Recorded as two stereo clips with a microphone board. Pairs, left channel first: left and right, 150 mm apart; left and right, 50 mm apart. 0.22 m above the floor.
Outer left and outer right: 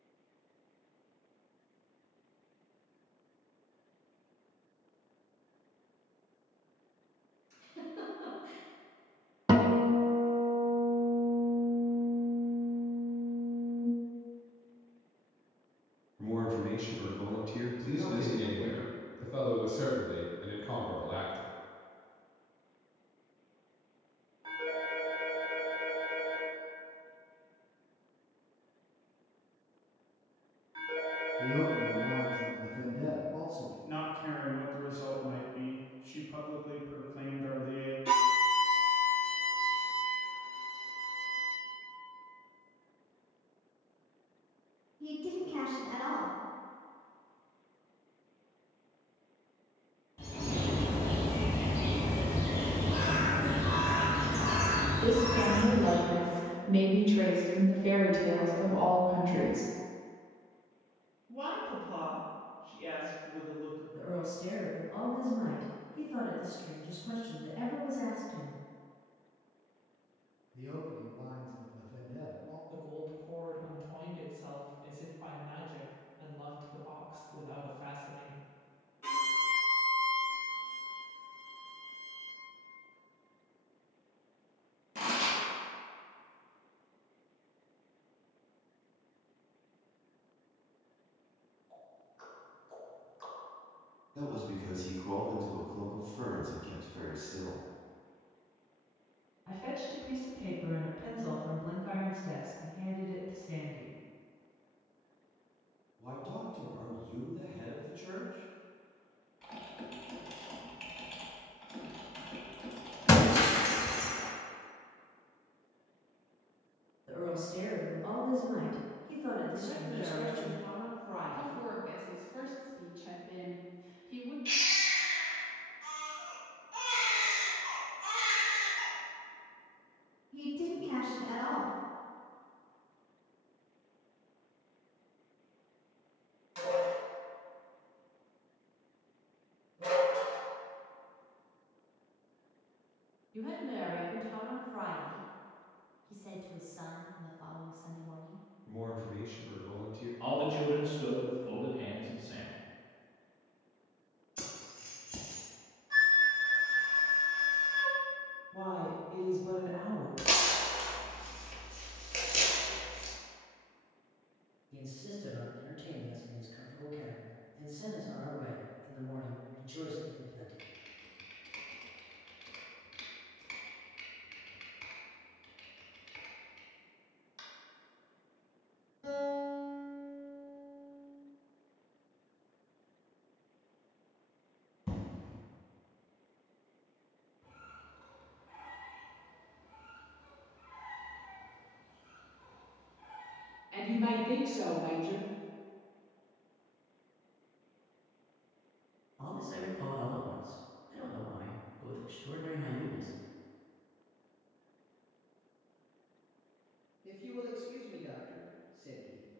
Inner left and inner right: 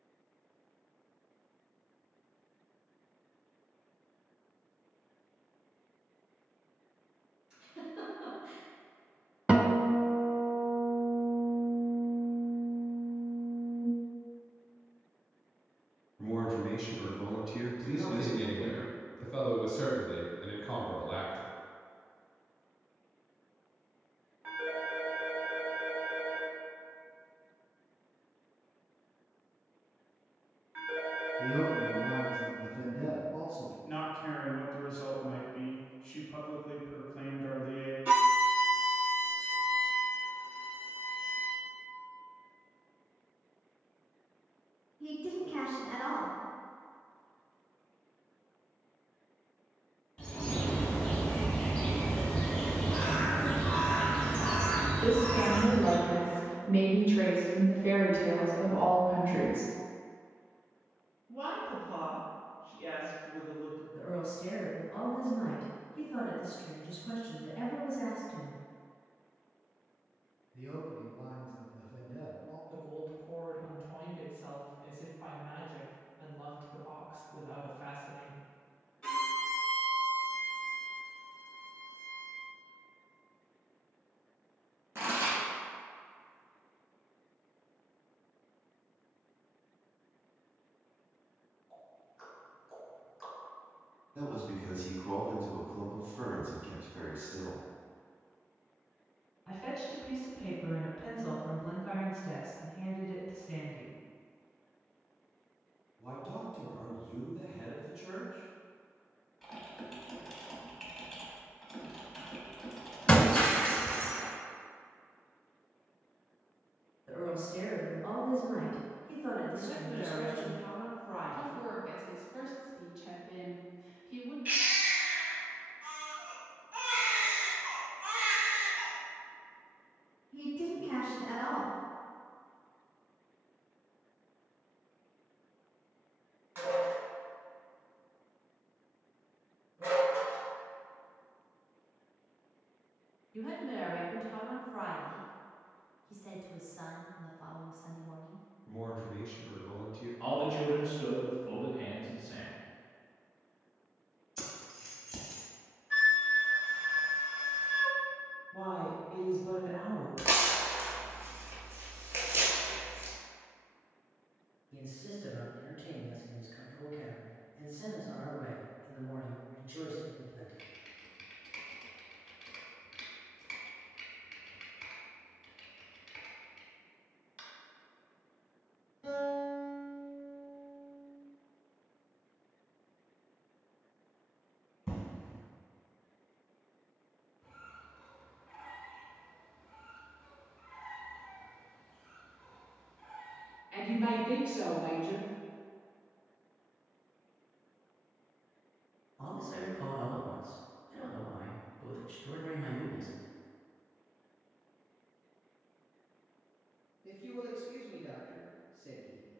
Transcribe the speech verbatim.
For more information or to volunteer, please visit anywhere. The fellow was certainly an incomparable actor. The opening lines of The Vendetta also begin. Not caring what the result might be, she publicly proclaimed our liaison. You didn't cash in at all. This family likeness may be traced in the fairy tales of all countries. Why, Papa? She asked with a look. The Earl stared with all his might. He thought it the strangest question that ever was asked him. The opening lines of The Vendetta. The gold cord untwined itself as if by magic and left the box without a fastening. That was because he crawled into a clump of ferns and kept very still. I fetched a piece of paper and a pencil from Blenkiron's desk and handed it to Sandy. Why, Doctor, are you the head of the church? The Earl stared with all his might. He thought it the strangest question. Broke out on crying. Tough work, as his first speech had been. He would. You didn't cash in at all. You had Mary went out on Friday, he said to his son on the following Sunday morning. For more information or to volunteer. All the children stood with folded hands and sang. Why, it is but an hour. He insisted on entertaining us in his comfortable cabin and sent us on our way in the morning, rejoicing in plenty. And you may think so, Major. All this I recalled all at once. I don't know why, but with extraordinary minuteness. If you will excuse me, Doctor, said he,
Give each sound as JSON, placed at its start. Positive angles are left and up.
{"t": 7.5, "sound": "a giggle", "side_deg": -20, "distance_m": 1.5}
{"t": 9.5, "sound": "a guitar", "side_deg": -30, "distance_m": 0.6}
{"t": 16.2, "sound": "a man speaking", "side_deg": -5, "distance_m": 1.0}
{"t": 17.8, "sound": "a man speaking", "side_deg": 10, "distance_m": 1.0}
{"t": 24.4, "sound": "a phone ringing", "side_deg": -35, "distance_m": 1.0}
{"t": 31.4, "sound": "a man speaking", "side_deg": -20, "distance_m": 1.3}
{"t": 33.9, "sound": "a man speaking", "side_deg": 20, "distance_m": 1.0}
{"t": 38.0, "sound": "a violin", "side_deg": -40, "distance_m": 1.8}
{"t": 45.0, "sound": "a woman speaking", "side_deg": -25, "distance_m": 1.8}
{"t": 50.2, "sound": "a bird", "side_deg": 20, "distance_m": 0.6}
{"t": 55.0, "sound": "a woman speaking", "side_deg": -45, "distance_m": 1.6}
{"t": 61.3, "sound": "a woman speaking", "side_deg": -55, "distance_m": 1.7}
{"t": 64.0, "sound": "a woman speaking", "side_deg": 20, "distance_m": 1.8}
{"t": 70.5, "sound": "a man speaking", "side_deg": -25, "distance_m": 1.0}
{"t": 72.7, "sound": "a woman speaking", "side_deg": -35, "distance_m": 1.5}
{"t": 79.0, "sound": "a violin", "side_deg": 15, "distance_m": 1.5}
{"t": 85.0, "sound": "a pop", "side_deg": -65, "distance_m": 1.6}
{"t": 91.7, "sound": "ticking", "side_deg": -5, "distance_m": 1.4}
{"t": 94.2, "sound": "a man speaking", "side_deg": -40, "distance_m": 1.4}
{"t": 99.5, "sound": "a woman speaking", "side_deg": -5, "distance_m": 1.4}
{"t": 106.0, "sound": "a man speaking", "side_deg": -5, "distance_m": 1.2}
{"t": 109.4, "sound": "typing on a keyboard", "side_deg": 5, "distance_m": 0.6}
{"t": 113.1, "sound": "breaking glass", "side_deg": 25, "distance_m": 0.7}
{"t": 117.1, "sound": "a woman speaking", "side_deg": -35, "distance_m": 1.1}
{"t": 119.5, "sound": "a woman speaking", "side_deg": -30, "distance_m": 1.7}
{"t": 121.3, "sound": "a woman speaking", "side_deg": -10, "distance_m": 1.0}
{"t": 124.5, "sound": "a baby crying", "side_deg": -35, "distance_m": 0.7}
{"t": 130.3, "sound": "a woman speaking", "side_deg": -40, "distance_m": 1.2}
{"t": 136.6, "sound": "dishes clattering", "side_deg": -50, "distance_m": 1.4}
{"t": 143.3, "sound": "a woman speaking", "side_deg": -5, "distance_m": 1.1}
{"t": 148.7, "sound": "a man speaking", "side_deg": 20, "distance_m": 1.4}
{"t": 150.2, "sound": "a man speaking", "side_deg": 0, "distance_m": 1.7}
{"t": 154.4, "sound": "keys jangling", "side_deg": 10, "distance_m": 0.6}
{"t": 155.9, "sound": "a flute", "side_deg": -30, "distance_m": 0.7}
{"t": 158.5, "sound": "a woman speaking", "side_deg": 15, "distance_m": 1.0}
{"t": 160.2, "sound": "tearing paper", "side_deg": -60, "distance_m": 0.6}
{"t": 164.7, "sound": "a man speaking", "side_deg": -45, "distance_m": 1.3}
{"t": 170.6, "sound": "typing on a keyboard", "side_deg": -5, "distance_m": 0.7}
{"t": 177.4, "sound": "tapping", "side_deg": -25, "distance_m": 0.7}
{"t": 179.0, "sound": "a guitar", "side_deg": -25, "distance_m": 1.7}
{"t": 184.9, "sound": "an explosion", "side_deg": 5, "distance_m": 1.6}
{"t": 187.4, "sound": "a squeak", "side_deg": 15, "distance_m": 0.5}
{"t": 193.7, "sound": "a woman speaking", "side_deg": -25, "distance_m": 1.3}
{"t": 199.2, "sound": "a man speaking", "side_deg": 10, "distance_m": 1.5}
{"t": 207.0, "sound": "a man speaking", "side_deg": -15, "distance_m": 1.5}